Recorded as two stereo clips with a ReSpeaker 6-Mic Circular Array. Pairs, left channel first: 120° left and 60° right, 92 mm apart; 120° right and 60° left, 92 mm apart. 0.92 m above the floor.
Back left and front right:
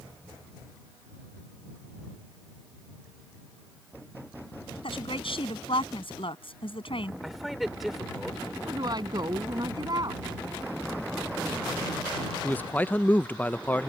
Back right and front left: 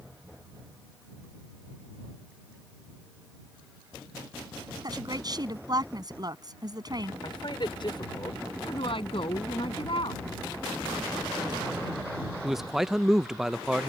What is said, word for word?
Such a great sheet of blackness it looks, as the train. I find it difficult. Where do I go when I get out? He was quite unmoved by the part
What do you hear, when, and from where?
4.8 s a woman speaking: 105° left
7.2 s a man speaking: 150° right
8.7 s a woman speaking: 100° right
12.4 s a man speaking: 135° left